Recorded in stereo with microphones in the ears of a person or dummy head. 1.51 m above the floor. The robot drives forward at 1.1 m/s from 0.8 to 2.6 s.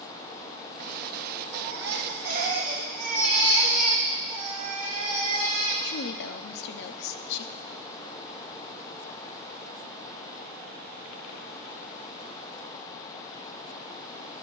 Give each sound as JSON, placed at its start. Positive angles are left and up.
{"t": 1.5, "sound": "a baby crying", "side_deg": -60, "distance_m": 1.1}
{"t": 5.8, "sound": "a woman speaking", "side_deg": 55, "distance_m": 0.6}